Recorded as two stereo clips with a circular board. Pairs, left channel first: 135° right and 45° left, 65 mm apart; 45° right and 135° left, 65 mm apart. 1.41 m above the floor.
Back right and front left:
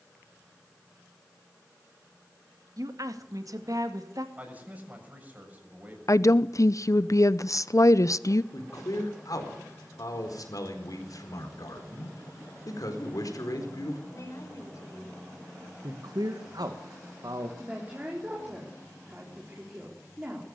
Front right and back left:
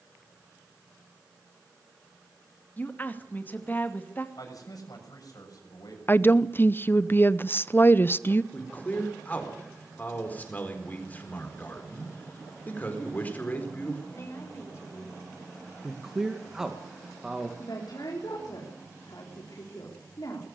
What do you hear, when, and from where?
2.8 s a woman speaking: 15° left, 2.5 m
4.3 s a man speaking: 20° right, 6.5 m
6.1 s a woman speaking: 105° right, 0.7 m
8.5 s a man speaking: 110° right, 4.5 m
14.1 s a woman speaking: 95° right, 6 m
15.8 s a man speaking: 50° left, 2.0 m
17.6 s a woman speaking: 20° right, 4 m